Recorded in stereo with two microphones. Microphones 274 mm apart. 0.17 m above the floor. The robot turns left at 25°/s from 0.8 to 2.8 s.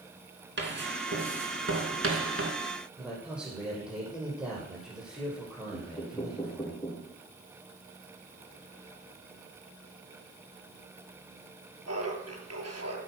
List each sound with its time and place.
0.6 s writing: 40° right (ahead or behind), 2.5 m; by 2.5 s 50° right (ahead or behind), 2.5 m
3.0 s a man speaking: 5° right (ahead or behind), 6 m
5.7 s knocking: 20° left (ahead or behind), 2.5 m
11.9 s laughter: 65° right (ahead or behind), 3.5 m